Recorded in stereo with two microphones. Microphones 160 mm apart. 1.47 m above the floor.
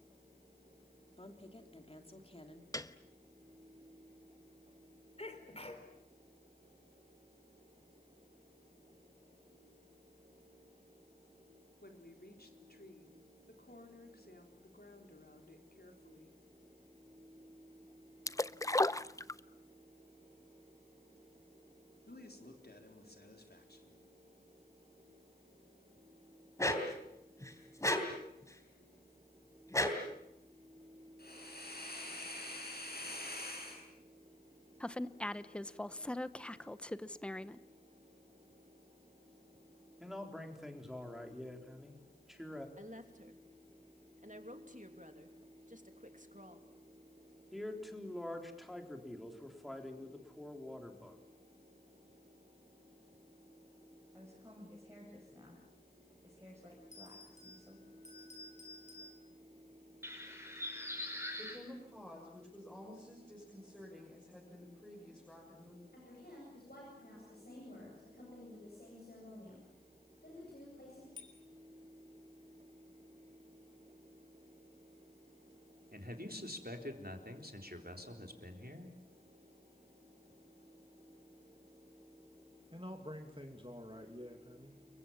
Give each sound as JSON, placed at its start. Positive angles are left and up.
{"t": 1.2, "sound": "a woman speaking", "side_deg": 35, "distance_m": 3.0}
{"t": 2.7, "sound": "a piano", "side_deg": 20, "distance_m": 0.9}
{"t": 5.2, "sound": "a sneeze", "side_deg": 40, "distance_m": 4.0}
{"t": 11.8, "sound": "a woman speaking", "side_deg": 75, "distance_m": 4.0}
{"t": 18.3, "sound": "a splash", "side_deg": 20, "distance_m": 0.5}
{"t": 22.1, "sound": "a man speaking", "side_deg": 85, "distance_m": 4.0}
{"t": 26.6, "sound": "a dog barking", "side_deg": 20, "distance_m": 3.0}
{"t": 31.2, "sound": "a hiss", "side_deg": 85, "distance_m": 8.5}
{"t": 34.8, "sound": "a woman speaking", "side_deg": 5, "distance_m": 0.8}
{"t": 40.0, "sound": "a man speaking", "side_deg": 0, "distance_m": 4.0}
{"t": 42.8, "sound": "a woman speaking", "side_deg": -50, "distance_m": 3.0}
{"t": 47.5, "sound": "a man speaking", "side_deg": 0, "distance_m": 3.5}
{"t": 54.1, "sound": "a woman speaking", "side_deg": -20, "distance_m": 6.5}
{"t": 56.9, "sound": "a bell", "side_deg": 50, "distance_m": 9.5}
{"t": 60.0, "sound": "a bird", "side_deg": -15, "distance_m": 6.0}
{"t": 61.4, "sound": "a woman speaking", "side_deg": 5, "distance_m": 6.5}
{"t": 65.9, "sound": "a woman speaking", "side_deg": 85, "distance_m": 8.5}
{"t": 71.2, "sound": "a bicycle bell", "side_deg": -30, "distance_m": 3.5}
{"t": 75.9, "sound": "a man speaking", "side_deg": -75, "distance_m": 4.0}
{"t": 82.7, "sound": "a man speaking", "side_deg": -35, "distance_m": 2.5}